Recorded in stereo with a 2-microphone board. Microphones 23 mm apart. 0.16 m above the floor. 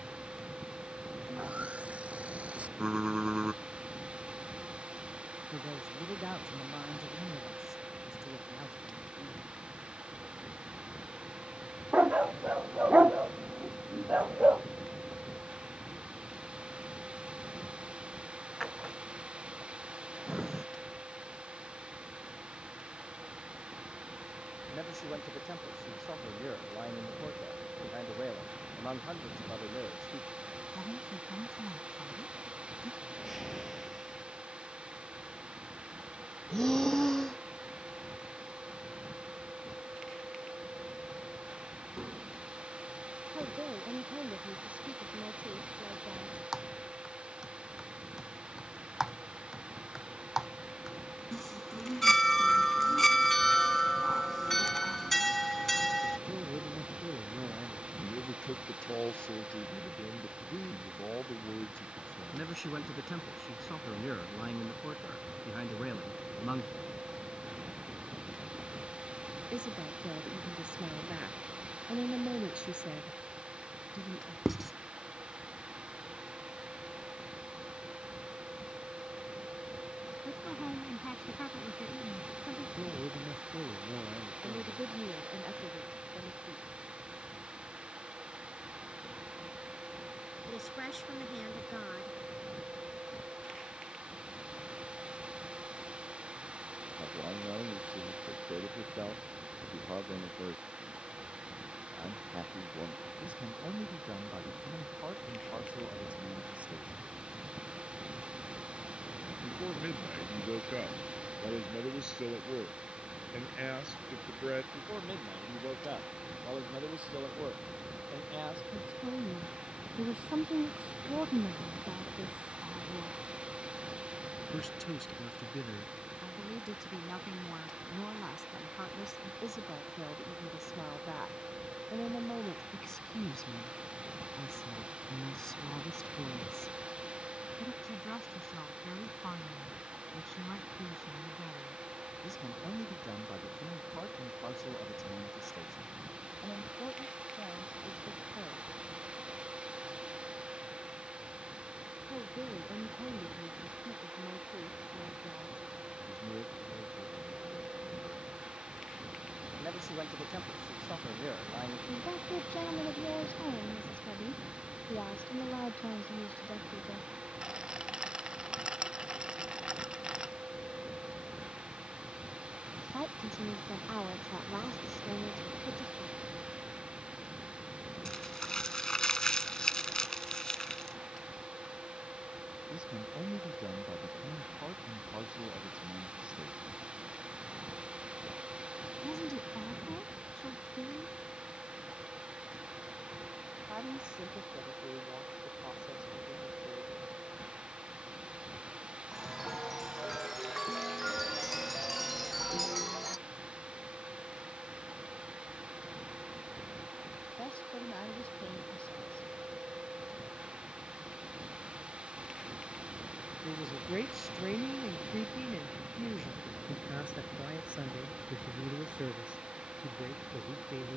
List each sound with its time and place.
1.3 s sawing: 70° right (ahead or behind)
2.8 s typing on a keyboard: 35° right (ahead or behind)
5.5 s a man speaking: 15° right (ahead or behind)
11.9 s a dog barking: 75° right (ahead or behind)
18.6 s a drawer: centre (ahead or behind)
24.7 s a man speaking: 5° left (ahead or behind)
30.7 s a woman speaking: 10° left (ahead or behind)
33.0 s a whoosh: 5° right (ahead or behind)
36.5 s breathing: 25° left (ahead or behind)
42.0 s tapping: 25° right (ahead or behind)
43.3 s a woman speaking: 80° right
46.5 s typing on a keyboard: 20° right (ahead or behind)
51.3 s a chime: 10° left (ahead or behind)
56.3 s a man speaking: 75° right (ahead or behind)
57.9 s a man speaking: 50° left (ahead or behind)
62.3 s a man speaking: 5° right (ahead or behind)
69.5 s a woman speaking: 55° right (ahead or behind)
74.5 s writing: 5° right (ahead or behind)
80.2 s a woman speaking: 35° left (ahead or behind)
82.8 s a man speaking: 30° right (ahead or behind)
84.4 s a woman speaking: 35° right (ahead or behind)
90.5 s a woman speaking: centre (ahead or behind)
96.9 s a man speaking: 75° right (ahead or behind)
103.2 s a man speaking: 70° right (ahead or behind)
109.4 s a man speaking: 40° right (ahead or behind)
114.7 s a man speaking: 70° right (ahead or behind)
118.7 s a woman speaking: 65° right (ahead or behind)
124.5 s a man speaking: 15° left (ahead or behind)
126.2 s a woman speaking: 20° right (ahead or behind)
129.4 s a woman speaking: 10° right (ahead or behind)
132.7 s a woman speaking: 30° left (ahead or behind)
137.8 s a woman speaking: 20° left (ahead or behind)
142.2 s a man speaking: 10° left (ahead or behind)
146.4 s a woman speaking: 55° left (ahead or behind)
152.1 s a woman speaking: 60° right (ahead or behind)
156.0 s a man speaking: 20° left (ahead or behind)
159.6 s a man speaking: 10° right (ahead or behind)
161.9 s a woman speaking: 70° left (ahead or behind)
167.4 s a rattle: 45° right (ahead or behind)
172.8 s a woman speaking: 5° right (ahead or behind)
178.1 s crumpling: 35° left (ahead or behind)
182.7 s a man speaking: 50° right (ahead or behind)
189.0 s a woman speaking: 30° left (ahead or behind)
193.7 s a woman speaking: 50° right (ahead or behind)
199.1 s a chime: 5° right (ahead or behind)
207.4 s a woman speaking: 65° left (ahead or behind)
213.4 s a woman speaking: 15° right (ahead or behind)
216.7 s a man speaking: 60° right (ahead or behind)